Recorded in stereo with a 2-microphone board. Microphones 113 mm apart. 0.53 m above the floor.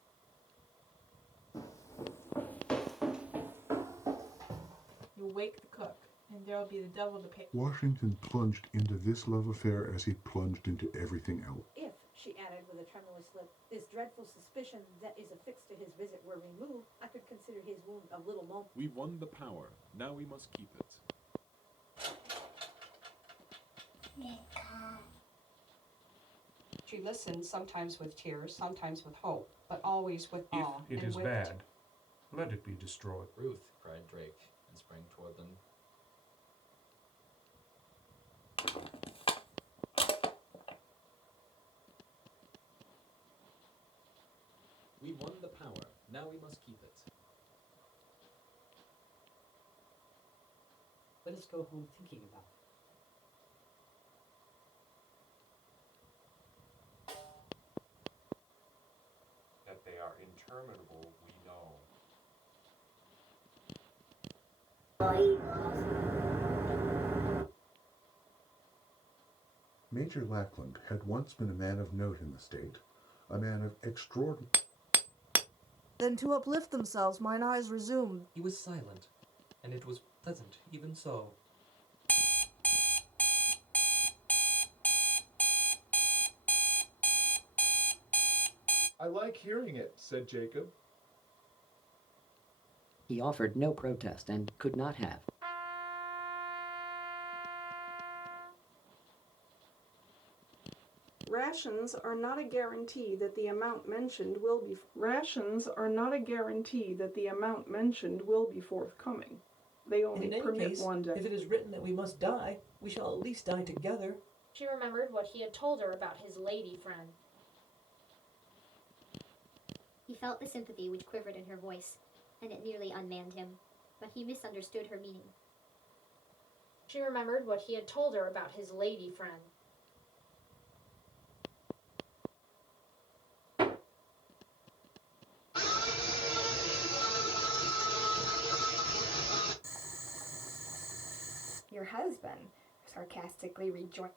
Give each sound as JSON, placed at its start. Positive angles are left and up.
{"t": 1.5, "sound": "footsteps", "side_deg": 30, "distance_m": 0.9}
{"t": 5.2, "sound": "a woman speaking", "side_deg": -40, "distance_m": 3.5}
{"t": 7.5, "sound": "a man speaking", "side_deg": 15, "distance_m": 1.0}
{"t": 11.8, "sound": "a woman speaking", "side_deg": -55, "distance_m": 2.5}
{"t": 18.8, "sound": "a man speaking", "side_deg": -15, "distance_m": 0.8}
{"t": 22.0, "sound": "a rattle", "side_deg": -50, "distance_m": 3.0}
{"t": 24.0, "sound": "a child speaking", "side_deg": 45, "distance_m": 3.0}
{"t": 26.9, "sound": "a woman speaking", "side_deg": -50, "distance_m": 3.5}
{"t": 30.5, "sound": "a man speaking", "side_deg": 5, "distance_m": 1.9}
{"t": 33.4, "sound": "a man speaking", "side_deg": -60, "distance_m": 3.0}
{"t": 38.6, "sound": "crushing", "side_deg": 55, "distance_m": 0.9}
{"t": 45.0, "sound": "a man speaking", "side_deg": -55, "distance_m": 1.8}
{"t": 51.2, "sound": "a man speaking", "side_deg": 30, "distance_m": 2.5}
{"t": 57.1, "sound": "a snare drum", "side_deg": 50, "distance_m": 3.0}
{"t": 59.6, "sound": "a man speaking", "side_deg": -50, "distance_m": 3.5}
{"t": 65.0, "sound": "a toilet flushing", "side_deg": -25, "distance_m": 1.8}
{"t": 69.9, "sound": "a man speaking", "side_deg": 30, "distance_m": 1.1}
{"t": 74.5, "sound": "hammering", "side_deg": -15, "distance_m": 1.0}
{"t": 76.0, "sound": "a woman speaking", "side_deg": -30, "distance_m": 0.7}
{"t": 78.3, "sound": "a man speaking", "side_deg": -55, "distance_m": 3.0}
{"t": 82.1, "sound": "an alarm clock", "side_deg": 15, "distance_m": 0.5}
{"t": 89.0, "sound": "a woman speaking", "side_deg": -40, "distance_m": 2.5}
{"t": 93.1, "sound": "a man speaking", "side_deg": 10, "distance_m": 0.9}
{"t": 95.4, "sound": "a trumpet", "side_deg": -45, "distance_m": 1.8}
{"t": 101.3, "sound": "a woman speaking", "side_deg": 30, "distance_m": 1.4}
{"t": 105.0, "sound": "a woman speaking", "side_deg": 15, "distance_m": 1.5}
{"t": 110.2, "sound": "a man speaking", "side_deg": -35, "distance_m": 3.5}
{"t": 114.5, "sound": "a woman speaking", "side_deg": -55, "distance_m": 2.0}
{"t": 120.1, "sound": "a woman speaking", "side_deg": 15, "distance_m": 1.8}
{"t": 126.9, "sound": "a woman speaking", "side_deg": 40, "distance_m": 2.0}
{"t": 133.6, "sound": "hammering", "side_deg": -45, "distance_m": 1.2}
{"t": 135.5, "sound": "a scream", "side_deg": 40, "distance_m": 2.0}
{"t": 139.6, "sound": "boiling", "side_deg": -20, "distance_m": 1.2}
{"t": 141.7, "sound": "a woman speaking", "side_deg": -10, "distance_m": 1.3}